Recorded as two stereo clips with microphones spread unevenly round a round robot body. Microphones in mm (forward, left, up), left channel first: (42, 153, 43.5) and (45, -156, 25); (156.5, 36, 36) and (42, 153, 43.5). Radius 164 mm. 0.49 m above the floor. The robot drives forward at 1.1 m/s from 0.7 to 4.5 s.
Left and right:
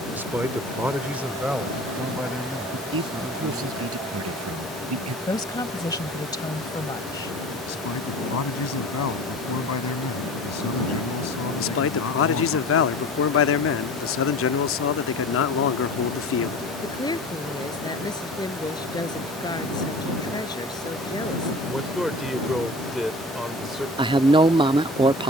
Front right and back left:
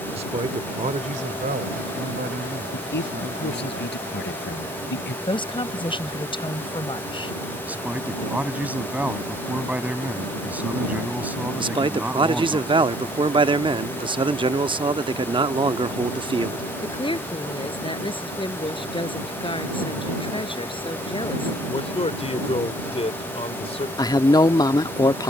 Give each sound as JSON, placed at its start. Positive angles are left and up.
{"t": 0.1, "sound": "a man speaking", "azimuth_deg": -170}
{"t": 2.7, "sound": "a man speaking", "azimuth_deg": -40}
{"t": 5.3, "sound": "a woman speaking", "azimuth_deg": 15}
{"t": 7.7, "sound": "a man speaking", "azimuth_deg": 55}
{"t": 11.6, "sound": "a man speaking", "azimuth_deg": 90}
{"t": 16.8, "sound": "a woman speaking", "azimuth_deg": 15}
{"t": 21.7, "sound": "a man speaking", "azimuth_deg": 0}
{"t": 24.0, "sound": "a man speaking", "azimuth_deg": -45}